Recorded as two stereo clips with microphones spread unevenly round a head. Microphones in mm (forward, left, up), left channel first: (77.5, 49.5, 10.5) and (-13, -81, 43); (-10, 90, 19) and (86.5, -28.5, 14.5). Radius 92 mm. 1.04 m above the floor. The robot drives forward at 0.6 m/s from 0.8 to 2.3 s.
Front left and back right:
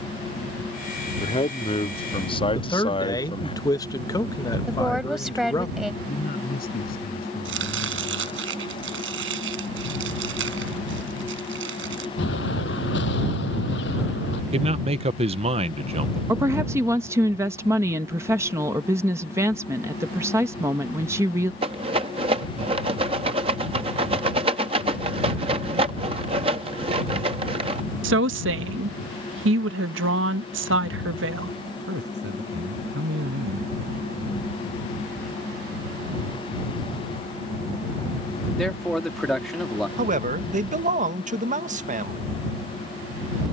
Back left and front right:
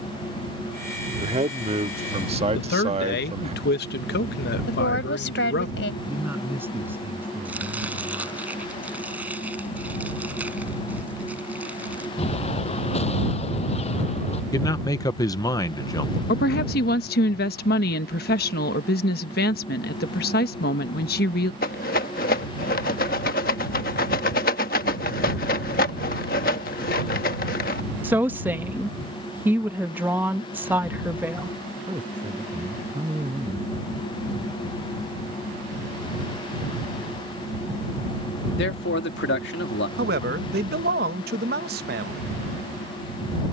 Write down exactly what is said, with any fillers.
Your head moved from side the to side. Day, from we twisted coconut the board was spread with egg. You're not listening to He did not make up his mind to jump. Or perhaps he wants to invest money in professional or business advancement at the precise moment when she real. So saying, he would have drawn aside her veil. Therefore, the production of love. However, they belong to the mouse family.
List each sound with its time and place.
1.2 s a man speaking: straight ahead
2.5 s a man speaking: 120° left
4.7 s a woman speaking: 150° left
6.0 s a man speaking: 25° left
7.5 s chopping: 135° right
12.2 s an explosion: 80° left
14.5 s a man speaking: 170° right
16.3 s a woman speaking: 155° left
21.6 s a rattle: 170° left
28.0 s a woman speaking: 130° right
31.9 s a man speaking: 120° right
38.6 s a man speaking: 145° left
40.0 s a man speaking: 80° right